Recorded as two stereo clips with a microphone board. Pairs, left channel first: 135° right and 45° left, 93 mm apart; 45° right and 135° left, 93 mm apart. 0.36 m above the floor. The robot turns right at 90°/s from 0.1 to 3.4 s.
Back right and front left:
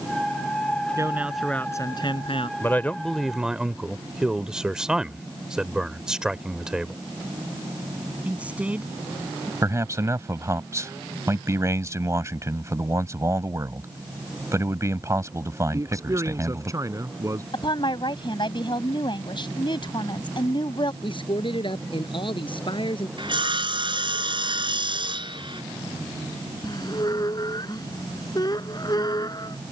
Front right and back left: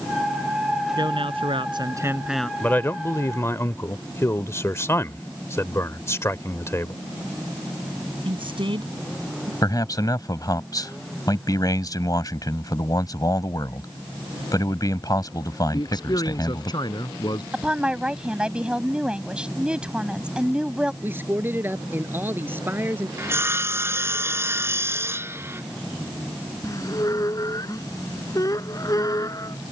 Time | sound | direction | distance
1.0 | a man speaking | 95° left | ?
2.6 | a man speaking | 100° right | ?
8.2 | a woman speaking | 120° left | ?
9.6 | a man speaking | 5° right | ?
15.7 | a man speaking | 5° right | ?
17.5 | a woman speaking | 145° right | ?
21.0 | a man speaking | 160° right | ?
23.2 | sawing | 70° left | ?
26.6 | a squeak | 95° right | ?